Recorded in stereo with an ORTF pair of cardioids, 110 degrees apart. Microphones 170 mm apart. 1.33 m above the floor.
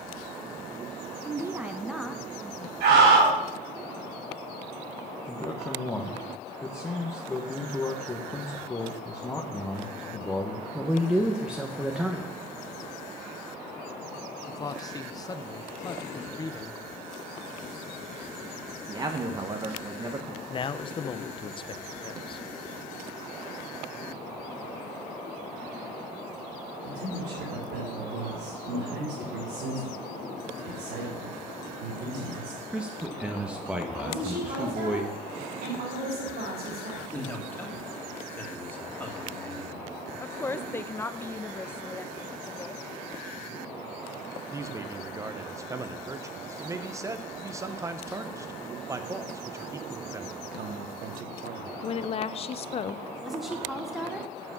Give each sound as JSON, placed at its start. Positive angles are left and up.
{"t": 1.2, "sound": "a woman speaking", "azimuth_deg": -20, "distance_m": 1.0}
{"t": 2.8, "sound": "a scream", "azimuth_deg": -70, "distance_m": 4.5}
{"t": 5.3, "sound": "a man speaking", "azimuth_deg": 15, "distance_m": 1.2}
{"t": 10.8, "sound": "a man speaking", "azimuth_deg": -5, "distance_m": 1.1}
{"t": 14.5, "sound": "a man speaking", "azimuth_deg": 20, "distance_m": 0.9}
{"t": 18.9, "sound": "a man speaking", "azimuth_deg": -25, "distance_m": 1.0}
{"t": 20.5, "sound": "a man speaking", "azimuth_deg": 30, "distance_m": 0.6}
{"t": 26.8, "sound": "a man speaking", "azimuth_deg": -70, "distance_m": 4.0}
{"t": 32.7, "sound": "a man speaking", "azimuth_deg": -5, "distance_m": 1.2}
{"t": 34.0, "sound": "a woman speaking", "azimuth_deg": -65, "distance_m": 4.0}
{"t": 37.1, "sound": "a man speaking", "azimuth_deg": 10, "distance_m": 2.5}
{"t": 40.2, "sound": "a woman speaking", "azimuth_deg": 15, "distance_m": 0.6}
{"t": 44.5, "sound": "a man speaking", "azimuth_deg": -15, "distance_m": 0.9}
{"t": 50.4, "sound": "a man speaking", "azimuth_deg": -60, "distance_m": 1.4}
{"t": 51.8, "sound": "a woman speaking", "azimuth_deg": 35, "distance_m": 0.6}
{"t": 53.2, "sound": "a woman speaking", "azimuth_deg": 0, "distance_m": 2.5}